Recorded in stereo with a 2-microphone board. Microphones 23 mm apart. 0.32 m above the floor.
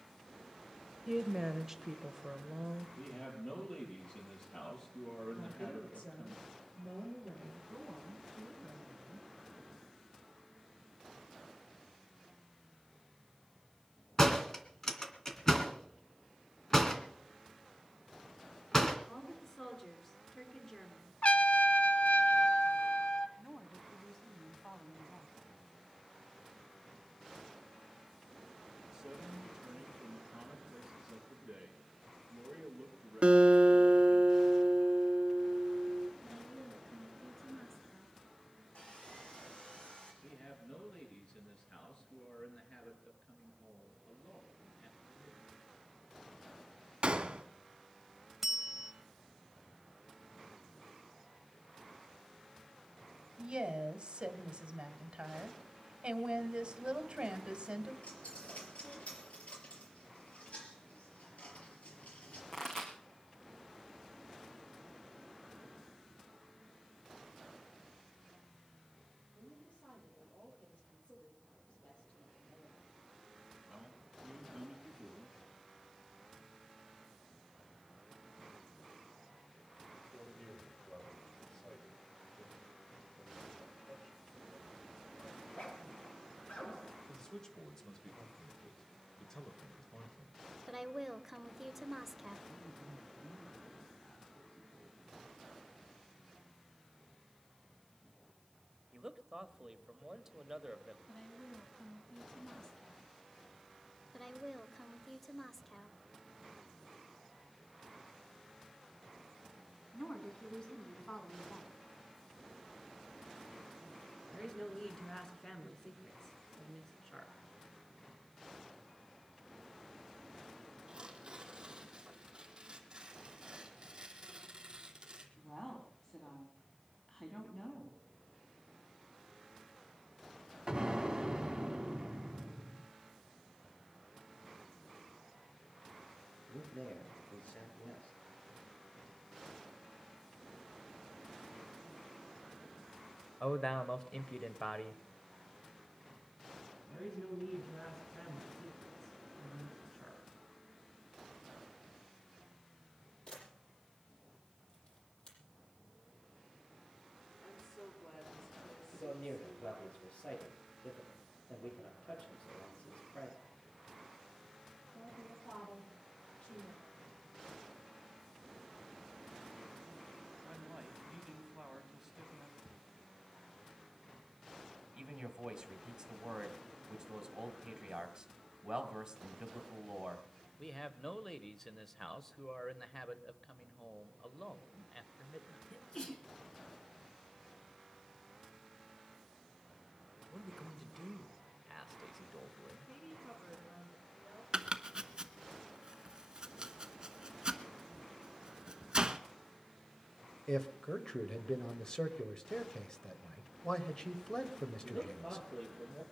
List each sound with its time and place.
1.1 s a woman speaking: 15° right (ahead or behind), 1.0 m
3.0 s a man speaking: 45° left (ahead or behind), 6.5 m
5.3 s a woman speaking: 75° left (ahead or behind), 7.5 m
7.7 s a woman speaking: 15° left (ahead or behind), 4 m
14.2 s a door slam: 20° left (ahead or behind), 2 m
19.1 s a woman speaking: 25° left (ahead or behind), 4 m
21.2 s a trumpet: 75° left (ahead or behind), 0.9 m
23.4 s a woman speaking: 15° left (ahead or behind), 1.8 m
28.9 s a man speaking: 10° right (ahead or behind), 2.5 m
33.2 s a guitar: 60° right (ahead or behind), 1.1 m
36.2 s a woman speaking: 15° left (ahead or behind), 5 m
38.8 s sawing: 65° left (ahead or behind), 5.5 m
40.2 s a man speaking: 50° left (ahead or behind), 5 m
47.0 s a gunshot: 50° right (ahead or behind), 1.4 m
48.4 s a bell: 10° right (ahead or behind), 1.7 m
53.4 s a woman speaking: 45° right (ahead or behind), 1.8 m
58.0 s a dropped coin: 80° left, 3.5 m
62.5 s a pop: 30° left (ahead or behind), 4 m
69.3 s a woman speaking: 75° left (ahead or behind), 10 m
73.7 s a man speaking: 15° right (ahead or behind), 3.5 m
80.0 s a man speaking: 40° left (ahead or behind), 7 m
85.4 s a zipper: 60° left (ahead or behind), 5 m
87.1 s a man speaking: 30° left (ahead or behind), 1.6 m
90.7 s a woman speaking: 10° right (ahead or behind), 0.8 m
92.5 s a man speaking: 65° left (ahead or behind), 3 m
98.9 s a man speaking: 20° right (ahead or behind), 1.1 m
101.1 s a woman speaking: 35° left (ahead or behind), 3 m
104.1 s a woman speaking: 10° left (ahead or behind), 0.9 m
109.9 s a woman speaking: 35° left (ahead or behind), 3.5 m
114.3 s a woman speaking: 25° left (ahead or behind), 3.5 m
120.9 s tearing paper: 35° right (ahead or behind), 2.5 m
125.4 s a woman speaking: 25° left (ahead or behind), 2.5 m
130.7 s an explosion: 30° right (ahead or behind), 2.5 m
136.5 s a man speaking: 75° left (ahead or behind), 5.5 m
143.4 s a man speaking: 30° left (ahead or behind), 0.9 m
146.9 s a woman speaking: 20° left (ahead or behind), 4.5 m
153.3 s a camera shutter: 45° left (ahead or behind), 7 m
157.4 s a woman speaking: 30° left (ahead or behind), 6.5 m
158.9 s a man speaking: 65° left (ahead or behind), 7 m
164.9 s a woman speaking: 75° left (ahead or behind), 9 m
170.4 s a man speaking: 15° right (ahead or behind), 2.5 m
172.7 s ticking: 35° left (ahead or behind), 2.5 m
175.0 s a man speaking: 30° right (ahead or behind), 1.8 m
180.6 s a man speaking: 20° left (ahead or behind), 0.9 m
185.7 s a sneeze: 30° left (ahead or behind), 5 m
190.3 s a man speaking: 5° left (ahead or behind), 1.3 m
192.9 s a woman speaking: 25° left (ahead or behind), 3.5 m
194.5 s chopping: 35° right (ahead or behind), 1.1 m
200.5 s a man speaking: 30° left (ahead or behind), 1.1 m
204.8 s a man speaking: 50° left (ahead or behind), 5 m